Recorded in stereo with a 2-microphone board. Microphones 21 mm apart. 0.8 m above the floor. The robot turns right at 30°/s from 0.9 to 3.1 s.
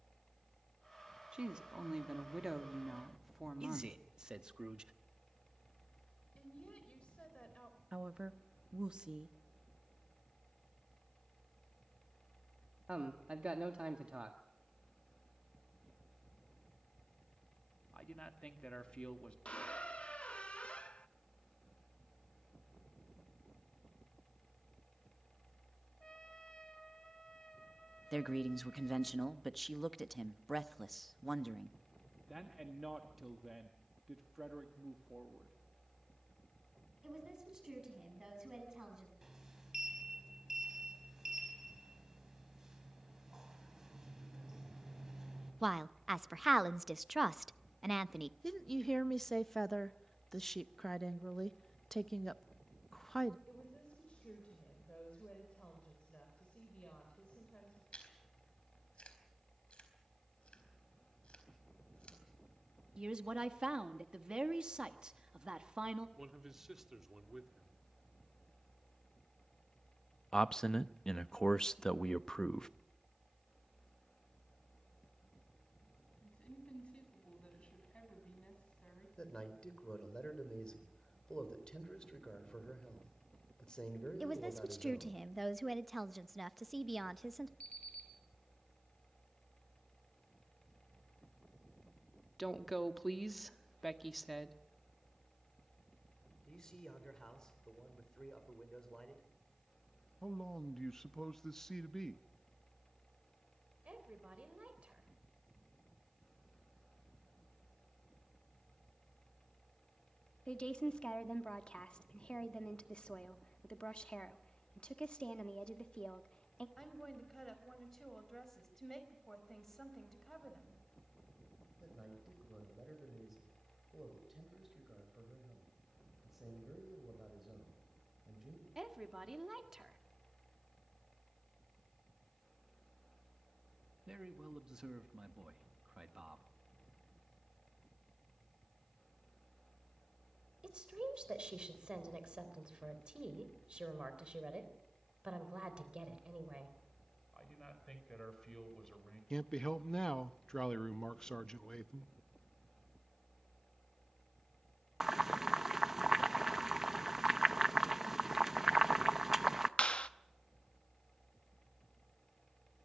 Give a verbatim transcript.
She's only been a widow, you know, four Is months. it? Said Scrooge. And yet you said that out. However, we'll see. Um, I've got no time to talk. I do not think that our field was... Their greetings were conventional, but she looked at him, breathless, wondering. Then and not till then did Frederick move forward. It was this which drew to him those who had intelligence. While, as for Hallin's distrust, and Anthony... Didn't you hear me say feather? The sheep cried angrily, taking up quite... It was this which drew to him those who had intelligence enough to see beyond his sometimes... Here's what I found at the very site of that final... One of his sisters went with him. Obstinate in a course that we approve. It's inconceivable that it should ever be necessary. That night Dick wrote a letter to Maisie, full of the tenderest regard for her health, but saying very little about his own. It was this which drew to him those who had intelligence enough to see beyond his... Don't go, please, Becky said. Do you see yonder house, the one with three upper windows lighted? How long do you suppose this sea to be? Everybody liked her. So Jason scattered them broadcast and harried them into the soil with a brush harrow and took his stand on the edge of the field. And I'm going to cut up one or two old dresses to make the poor things something to cover them. That night Dick wrote a letter to Maisie, full of the tenderest regard for her health, but saying very little about his own. And June... Everybody liked her. Very well observed, my boy, cried Bob. It's strange that she should send an acceptance for a tea, she remarked as she read it, but I'm glad to get it anyway. I do not think that our field was arranged. Can't be helped now, dryly remarked Sergeant Latham.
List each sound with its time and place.
1.3 s a woman speaking: 55° right, 1.4 m; by 4.0 s straight ahead, 1.4 m
3.6 s a man speaking: 50° right (ahead or behind), 1.3 m
6.4 s a woman speaking: 70° left (ahead or behind), 4.5 m
7.9 s a woman speaking: 50° right (ahead or behind), 1.0 m
12.9 s a man speaking: 65° right (ahead or behind), 1.4 m
17.9 s a man speaking: 60° left (ahead or behind), 2.0 m
19.4 s a squeak: 80° left, 0.6 m
26.0 s a trumpet: 50° left (ahead or behind), 3.5 m
28.1 s a man speaking: centre (ahead or behind), 0.8 m
32.3 s a man speaking: 15° right (ahead or behind), 1.3 m
37.0 s a woman speaking: 25° right (ahead or behind), 5.5 m
39.2 s a sliding door: 20° right (ahead or behind), 5 m
45.6 s a woman speaking: 5° right (ahead or behind), 0.5 m
48.4 s a woman speaking: 20° left (ahead or behind), 0.6 m
53.5 s a woman speaking: 75° left (ahead or behind), 4 m
57.9 s chewing: 60° left (ahead or behind), 4 m
63.0 s a woman speaking: 45° right (ahead or behind), 1.5 m
66.2 s a man speaking: 25° right (ahead or behind), 1.9 m
70.3 s a man speaking: 30° left (ahead or behind), 0.7 m
76.2 s a woman speaking: 70° left (ahead or behind), 6 m
79.2 s a man speaking: 40° left (ahead or behind), 3.5 m
84.2 s a woman speaking: centre (ahead or behind), 0.8 m
87.6 s an alarm clock: 80° left, 7.5 m
92.4 s a woman speaking: 5° right (ahead or behind), 1.4 m
96.5 s a man speaking: 40° left (ahead or behind), 3.5 m
100.2 s a man speaking: 15° left (ahead or behind), 0.7 m
103.8 s a woman speaking: 80° right, 3 m
110.5 s a woman speaking: 60° left (ahead or behind), 1.6 m
116.8 s a woman speaking: 10° left (ahead or behind), 4.5 m
121.8 s a man speaking: 5° right (ahead or behind), 4 m
128.8 s a woman speaking: 15° right (ahead or behind), 2.0 m
134.1 s a man speaking: 40° right (ahead or behind), 1.4 m
140.6 s a woman speaking: 50° right (ahead or behind), 3.5 m
147.3 s a man speaking: 20° left (ahead or behind), 4.5 m
149.3 s a man speaking: 30° left (ahead or behind), 0.7 m
155.0 s boiling: 20° right (ahead or behind), 0.7 m
159.8 s a clap: 60° left (ahead or behind), 0.7 m